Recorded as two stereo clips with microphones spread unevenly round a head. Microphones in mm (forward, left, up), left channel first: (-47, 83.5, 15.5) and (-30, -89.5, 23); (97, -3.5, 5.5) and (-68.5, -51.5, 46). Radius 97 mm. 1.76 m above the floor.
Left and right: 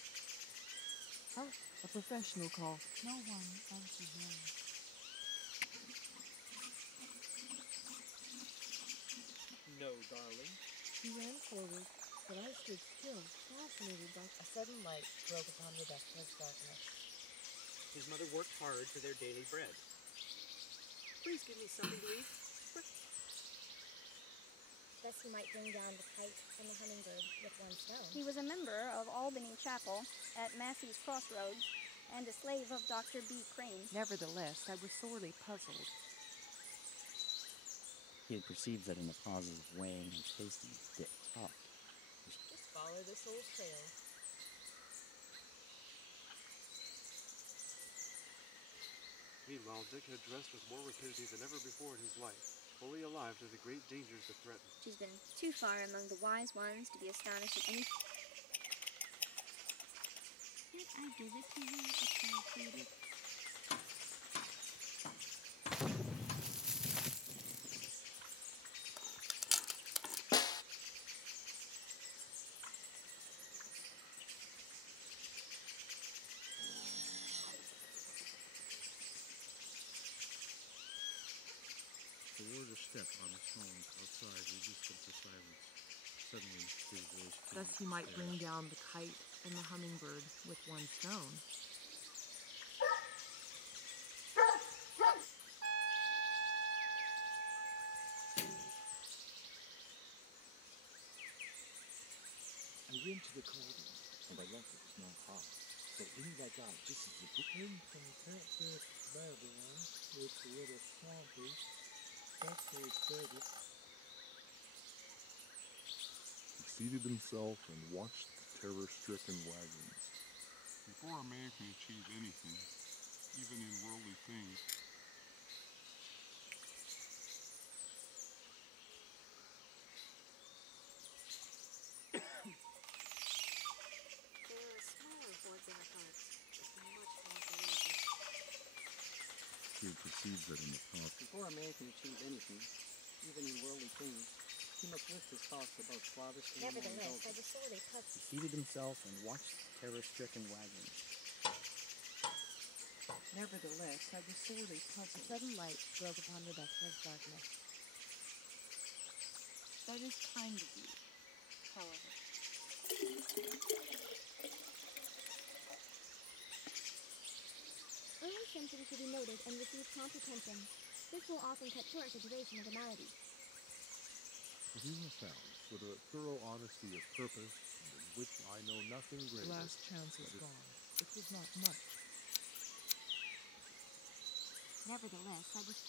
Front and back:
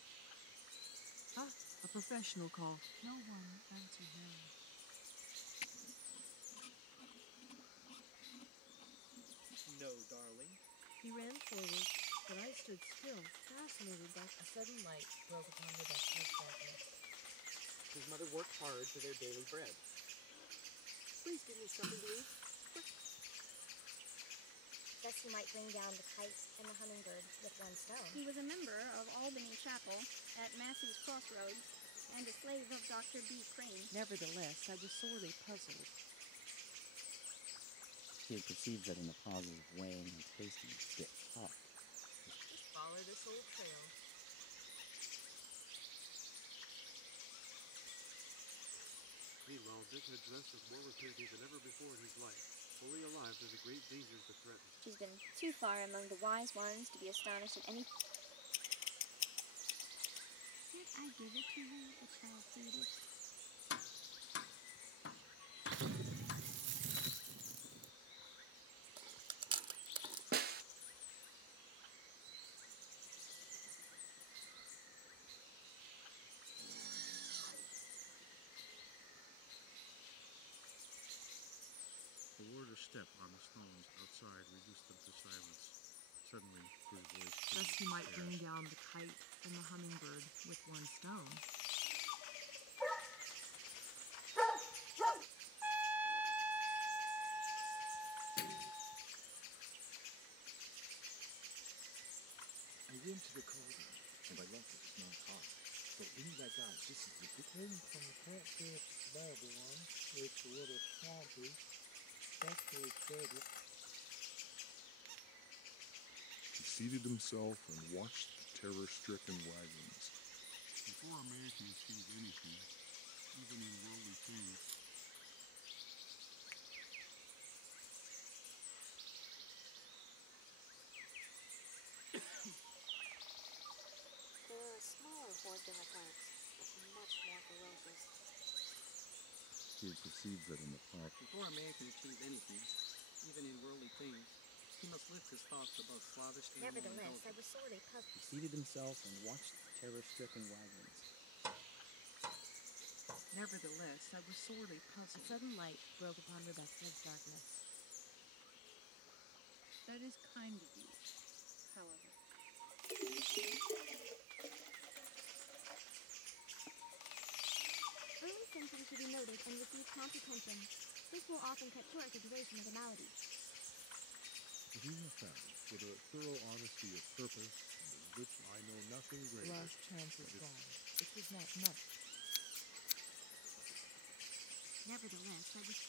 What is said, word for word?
Oh, a professional call. No one answered now. No, darling. He ran forward, but I stood still, fascinated by a sudden light broke upon the dustless darkness. His mother worked hard for their daily bread. Please give me something to eat. Guess he might bring down the kite and the hummingbird with one stone. He was a member of Albany Chapel at Massey's Crossroads and a slave of Doctor B. Crane. Nevertheless, I was sorely puzzled. He had perceived that in the pauses of weighing and tasting, Dick talked. Just follow this old trail. Meanwhile, Dick had dressed with more rapidity than ever before in his life, fully alive to the great dangers that threatened. She's been too far among the wise ones to be astonished at any... Did I give it to you? The child pleaded. The word of step on the stone outside reduced them to silence. Suddenly, his voice... Thus he might air. Bring down the kite and the hummingbird with one stone. I went to the cauldron, and I left it not hot. So in I got just as the good thing from the catfish Bible one, it's a little swampy. That's where it started. He seated himself and watched the terror-stricken wagons. Before a man can achieve anything, even in worldly things, there are smaller Horde Democrats, just much more ferocious. He perceives that in the past. Before a man can achieve anything, even in worldly things, he must lift his thoughts about slavish. Nevertheless, I was sorely puzzled. He seated himself and watched the terror-stricken wagons. Nevertheless, I was sorely puzzled. A sudden light broke upon the dustless darkness. That is kind of you, however. Early symptoms to be noted and receive prompt attention. This will often cut short the duration of the malady. If you have found, with a thorough honesty of purpose, and in which I know nothing greater... The last chance is gone. It was not much. Nevertheless, I was...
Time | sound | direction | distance
1.4 | a woman speaking | 25° left | ?
3.0 | a woman speaking | 145° right | ?
5.6 | a squeak | 75° left | ?
9.7 | a woman speaking | 150° left | ?
11.0 | a woman speaking | 20° right | ?
14.4 | a woman speaking | 160° left | ?
17.9 | a man speaking | 130° left | ?
21.8 | breaking glass | 165° right | ?
25.0 | a woman speaking | 30° right | ?
28.1 | a woman speaking | 175° left | ?
33.9 | a woman speaking | 160° right | ?
38.3 | a man speaking | 70° left | ?
42.5 | a woman speaking | 35° left | ?
49.5 | a man speaking | 170° right | ?
54.8 | a woman speaking | 115° right | ?
58.0 | scissors | 10° left | ?
60.7 | a woman speaking | 130° right | ?
63.7 | tapping | 45° left | ?
65.7 | an explosion | 170° right | ?
69.0 | chewing | 170° right | ?
70.3 | a snare drum | 165° left | ?
76.6 | a zipper | 135° right | ?
82.4 | a man speaking | 40° left | ?
87.5 | a woman speaking | 165° right | ?
92.8 | a dog barking | 115° left | ?
95.6 | a trumpet | 85° right | ?
98.4 | a microwave | 55° left | ?
102.9 | a man speaking | 140° right | ?
107.5 | a man speaking | 40° right | ?
112.4 | a dropped coin | 20° right | ?
116.6 | a man speaking | 10° right | ?
120.9 | a man speaking | 170° right | ?
124.7 | a camera shutter | 135° left | ?
126.5 | a finger snap | 70° right | ?
132.1 | a cough | 170° left | ?
134.5 | a woman speaking | 55° right | ?
139.8 | a man speaking | 90° left | ?
141.2 | a man speaking | 25° left | ?
146.6 | a woman speaking | 135° right | ?
148.2 | a man speaking | 155° right | ?
151.4 | tapping | 145° left | ?
153.3 | a woman speaking | 40° left | ?
155.1 | a woman speaking | 20° left | ?
159.9 | a woman speaking | 155° left | ?
162.8 | a splash | 95° left | ?
168.2 | a woman speaking | 45° left | ?
174.7 | a man speaking | 150° right | ?
179.4 | a woman speaking | 85° left | ?
181.0 | scissors | 50° left | ?
184.8 | a woman speaking | 160° left | ?